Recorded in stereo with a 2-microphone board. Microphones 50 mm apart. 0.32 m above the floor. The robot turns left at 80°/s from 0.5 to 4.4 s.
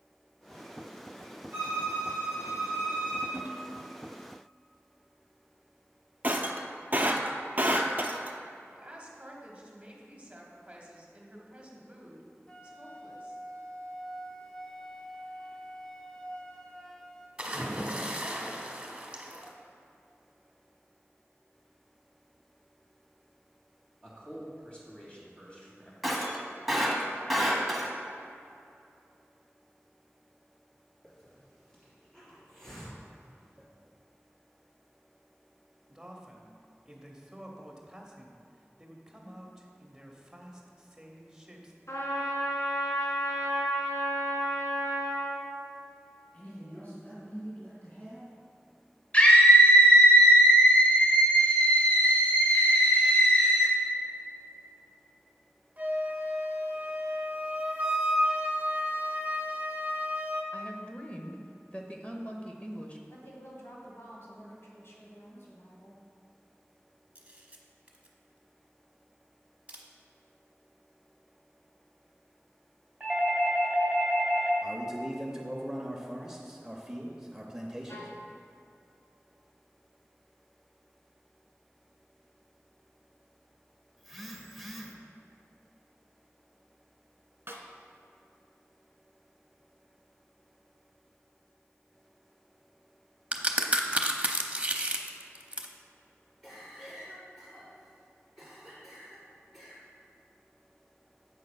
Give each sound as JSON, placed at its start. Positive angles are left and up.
{"t": 1.5, "sound": "a violin", "azimuth_deg": -55, "distance_m": 3.5}
{"t": 3.3, "sound": "a toilet flushing", "side_deg": -50, "distance_m": 1.3}
{"t": 6.2, "sound": "breaking glass", "side_deg": -40, "distance_m": 0.8}
{"t": 8.8, "sound": "a woman speaking", "side_deg": -25, "distance_m": 1.5}
{"t": 12.5, "sound": "a flute", "side_deg": 20, "distance_m": 0.7}
{"t": 17.4, "sound": "a splash", "side_deg": -20, "distance_m": 1.2}
{"t": 24.0, "sound": "a man speaking", "side_deg": 25, "distance_m": 2.5}
{"t": 26.0, "sound": "breaking glass", "side_deg": 0, "distance_m": 1.4}
{"t": 31.0, "sound": "a hiss", "side_deg": 10, "distance_m": 3.5}
{"t": 35.9, "sound": "a man speaking", "side_deg": -10, "distance_m": 1.2}
{"t": 41.9, "sound": "a trumpet", "side_deg": 80, "distance_m": 1.5}
{"t": 46.3, "sound": "a man speaking", "side_deg": 30, "distance_m": 3.5}
{"t": 49.1, "sound": "a scream", "side_deg": 30, "distance_m": 1.0}
{"t": 55.8, "sound": "a flute", "side_deg": -35, "distance_m": 1.6}
{"t": 60.5, "sound": "a woman speaking", "side_deg": 25, "distance_m": 1.0}
{"t": 63.1, "sound": "a woman speaking", "side_deg": 55, "distance_m": 1.9}
{"t": 67.2, "sound": "a camera shutter", "side_deg": -30, "distance_m": 1.0}
{"t": 73.0, "sound": "a doorbell", "side_deg": -15, "distance_m": 2.5}
{"t": 74.6, "sound": "a man speaking", "side_deg": -10, "distance_m": 0.9}
{"t": 77.9, "sound": "a violin", "side_deg": 55, "distance_m": 1.4}
{"t": 84.0, "sound": "a phone buzzing", "side_deg": 0, "distance_m": 1.0}
{"t": 87.5, "sound": "a snare drum", "side_deg": -50, "distance_m": 1.1}
{"t": 93.3, "sound": "a crack", "side_deg": -25, "distance_m": 0.7}
{"t": 96.4, "sound": "a cough", "side_deg": 5, "distance_m": 3.5}